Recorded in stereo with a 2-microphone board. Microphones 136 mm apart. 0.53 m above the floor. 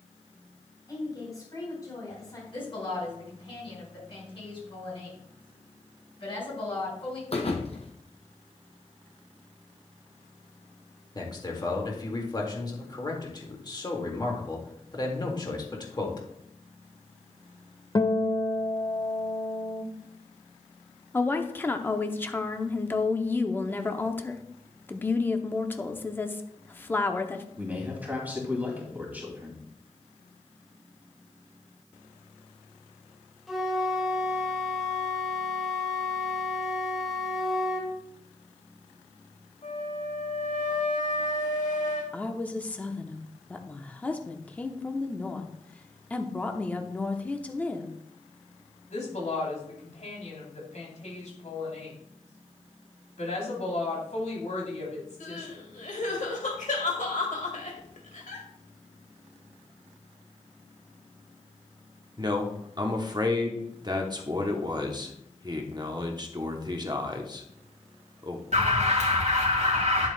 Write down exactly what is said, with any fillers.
Amy gave a scream of joy at the sight. This ballade is the companion of the Fantasie Polonaise. But as a ballade, fully... Next, there followed a few reflections of a correctitude so remarkable that I have no choice but to quote them. A wife cannot always charm, and though you will never alter, the beauty of mortals is as a flower that... We may have traps if we like it, Lord Children. I was a southerner, but my husband came from the north and brought me up north here to live. This ballade is the companion of the Fantasie Polonaise, but as a ballade fully worthy of its sister. Oh, God. No, I'm afraid that's what it was. He acknowledged Dorothy's eyes. Oh.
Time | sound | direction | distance
0.9 | a woman speaking | 30° left (ahead or behind) | 3.5 m
2.5 | a woman speaking | 40° left (ahead or behind) | 5 m
7.3 | a thud | 50° left (ahead or behind) | 1.5 m
11.2 | a man speaking | 30° left (ahead or behind) | 1.7 m
17.9 | a guitar | 30° left (ahead or behind) | 0.9 m
21.1 | a woman speaking | 15° left (ahead or behind) | 0.7 m
27.6 | a man speaking | 15° right (ahead or behind) | 2.5 m
33.5 | a flute | centre (ahead or behind) | 1.5 m
39.6 | a flute | 65° left (ahead or behind) | 1.7 m
42.1 | a woman speaking | 10° left (ahead or behind) | 0.8 m
48.9 | a woman speaking | 60° left (ahead or behind) | 3 m
55.2 | crying | 70° left (ahead or behind) | 1.9 m
62.2 | a man speaking | 35° right (ahead or behind) | 0.9 m
68.5 | an alarm | 60° right (ahead or behind) | 2.0 m